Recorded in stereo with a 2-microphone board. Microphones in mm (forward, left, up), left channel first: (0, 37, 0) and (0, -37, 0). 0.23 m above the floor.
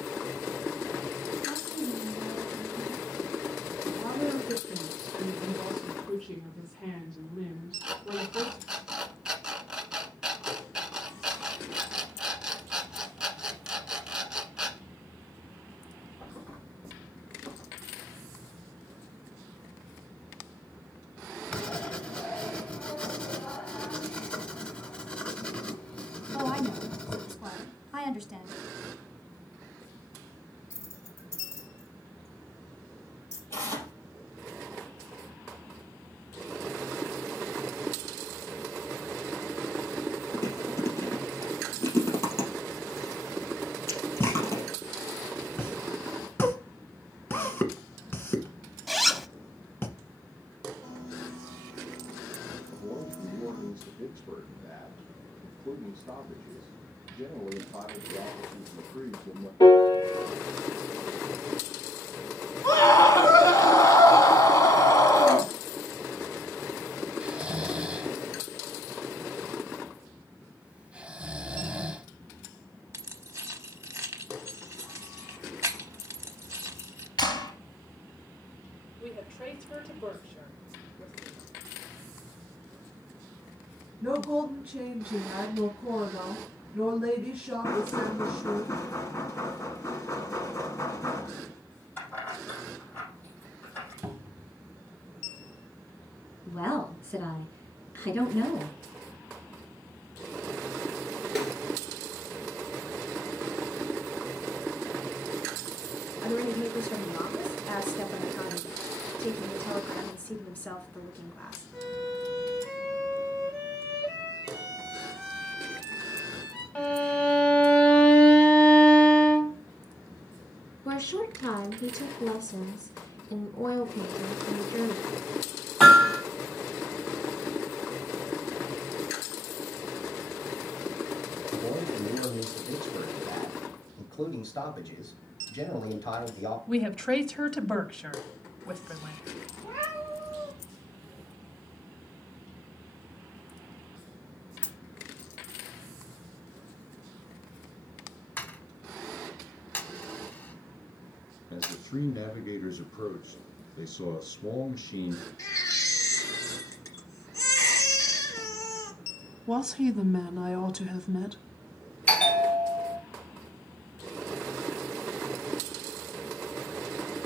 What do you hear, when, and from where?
1.4 s a woman speaking: 25° left (ahead or behind), 1.8 m
3.8 s a woman speaking: 5° left (ahead or behind), 2.5 m
7.8 s an alarm clock: 10° right (ahead or behind), 1.2 m
16.2 s a thud: 20° left (ahead or behind), 3 m
21.5 s writing: 15° left (ahead or behind), 1.2 m
26.3 s a woman speaking: 5° right (ahead or behind), 1.2 m
30.7 s keys jangling: 35° left (ahead or behind), 6 m
33.5 s tearing paper: 35° left (ahead or behind), 5 m
40.3 s chewing: 40° left (ahead or behind), 3 m
44.2 s a pop: 30° left (ahead or behind), 1.6 m
48.9 s a zipper: centre (ahead or behind), 0.5 m
50.8 s a piano: 60° left (ahead or behind), 3.5 m
52.7 s a man speaking: 25° left (ahead or behind), 3 m
59.6 s a piano: 75° left (ahead or behind), 1.6 m
62.6 s a scream: 50° left (ahead or behind), 2 m
67.2 s snoring: 15° right (ahead or behind), 0.6 m
72.9 s keys jangling: 40° right (ahead or behind), 0.8 m
77.2 s a clap: 75° left (ahead or behind), 3 m
79.0 s a woman speaking: 10° left (ahead or behind), 5 m
84.0 s a woman speaking: 10° right (ahead or behind), 3 m
87.6 s knocking: 45° left (ahead or behind), 1.8 m
92.0 s keys jangling: 25° left (ahead or behind), 5.5 m
94.0 s a cupboard door: 30° right (ahead or behind), 0.8 m
96.5 s a woman speaking: 30° left (ahead or behind), 2.5 m
101.3 s a snare drum: 5° right (ahead or behind), 2 m
106.2 s a woman speaking: 25° left (ahead or behind), 2.5 m
111.7 s a violin: 5° left (ahead or behind), 4.5 m
116.8 s a violin: 20° left (ahead or behind), 1.5 m
120.8 s a woman speaking: 45° left (ahead or behind), 2.5 m
125.8 s hammering: 5° left (ahead or behind), 4.5 m
131.5 s a man speaking: 65° left (ahead or behind), 3.5 m
136.7 s a woman speaking: 10° left (ahead or behind), 1.1 m
139.6 s a cat meowing: 40° left (ahead or behind), 5.5 m
144.6 s a dropped coin: 30° left (ahead or behind), 0.9 m
151.5 s a man speaking: 65° left (ahead or behind), 2.5 m
155.4 s a baby crying: 50° left (ahead or behind), 1.8 m
159.5 s a woman speaking: 10° right (ahead or behind), 1.1 m
162.1 s a bell: 15° left (ahead or behind), 1.3 m